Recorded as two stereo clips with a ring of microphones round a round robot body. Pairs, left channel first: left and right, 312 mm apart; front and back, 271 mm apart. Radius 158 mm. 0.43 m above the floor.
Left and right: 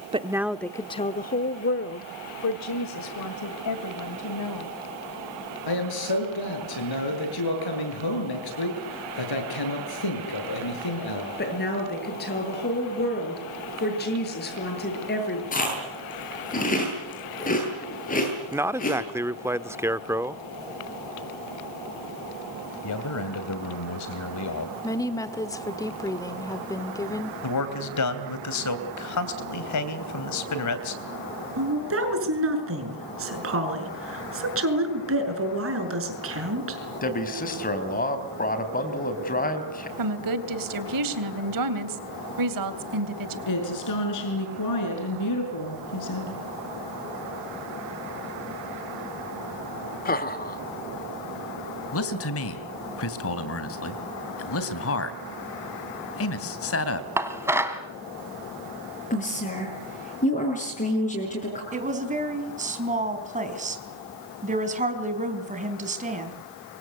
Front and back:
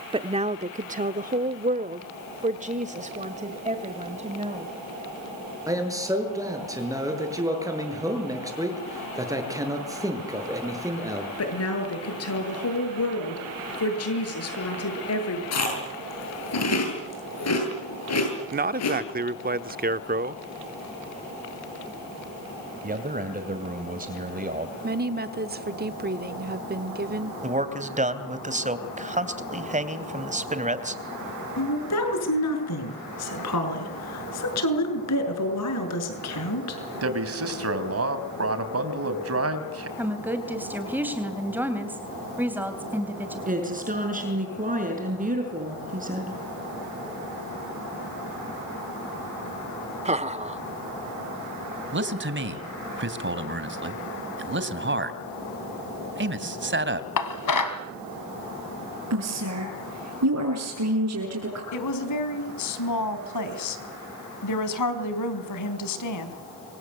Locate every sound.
0.1 s a woman speaking: 135° right, 0.8 m; by 4.7 s 115° left, 2.5 m
5.7 s a man speaking: 100° left, 8.5 m
11.4 s a woman speaking: 30° left, 8 m
15.5 s chewing: 25° left, 9.5 m
18.5 s a man speaking: 165° right, 0.8 m
22.8 s a man speaking: 125° left, 2.5 m
24.8 s a woman speaking: 160° left, 1.3 m
27.4 s a man speaking: 120° left, 3 m
31.6 s a woman speaking: 40° right, 6.5 m
37.0 s a man speaking: 150° left, 4 m
40.0 s a woman speaking: 95° right, 3 m
43.5 s a woman speaking: 120° left, 6 m
50.0 s laughter: 130° left, 1.7 m
51.9 s a man speaking: 135° left, 2.5 m
57.2 s dishes clattering: 10° right, 2.5 m
59.1 s a woman speaking: 155° left, 7 m
61.7 s a woman speaking: 25° right, 4 m